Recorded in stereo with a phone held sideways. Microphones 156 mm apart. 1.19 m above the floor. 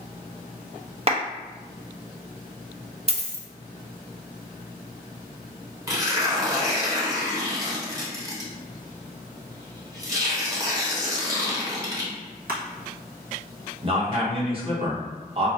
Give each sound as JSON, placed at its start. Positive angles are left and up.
{"t": 1.1, "sound": "a clap", "side_deg": -40, "distance_m": 0.8}
{"t": 3.1, "sound": "a dropped coin", "side_deg": -40, "distance_m": 0.5}
{"t": 5.9, "sound": "tearing paper", "side_deg": -20, "distance_m": 1.3}
{"t": 12.5, "sound": "crushing", "side_deg": -70, "distance_m": 1.3}
{"t": 13.8, "sound": "a man speaking", "side_deg": -35, "distance_m": 1.3}